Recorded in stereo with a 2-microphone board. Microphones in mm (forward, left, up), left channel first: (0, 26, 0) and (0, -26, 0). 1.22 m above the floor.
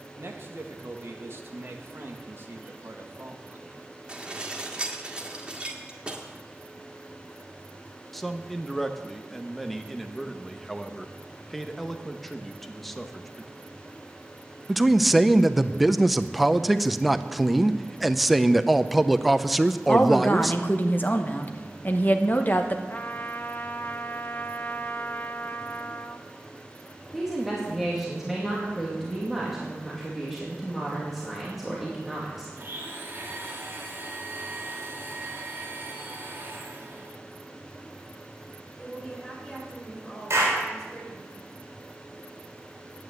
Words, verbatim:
Next difficulty is to make Frank conceive the part of fault. Some indirectly, and many inadvertently, however, paid eloquent tribute to the suffrage. Between saying that the business of politics is not clean and saying that all public officers are all liars, all were gone, including his own mount, and he had no doubt that. These investigations may not prove to be much of a contribution to modern science or economics.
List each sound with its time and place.
0.2 s a man speaking: 55° right (ahead or behind), 1.8 m
4.1 s dishes clattering: 20° right (ahead or behind), 1.6 m
8.1 s a man speaking: 5° left (ahead or behind), 1.0 m
14.7 s a man speaking: centre (ahead or behind), 0.5 m
19.9 s a woman speaking: 35° left (ahead or behind), 1.1 m
22.9 s a trumpet: 45° left (ahead or behind), 1.2 m
27.1 s a woman speaking: 5° right (ahead or behind), 2.5 m
32.5 s a blender: 45° right (ahead or behind), 2 m
38.8 s a woman speaking: 10° left (ahead or behind), 4.5 m
40.3 s a clap: 65° right (ahead or behind), 4.5 m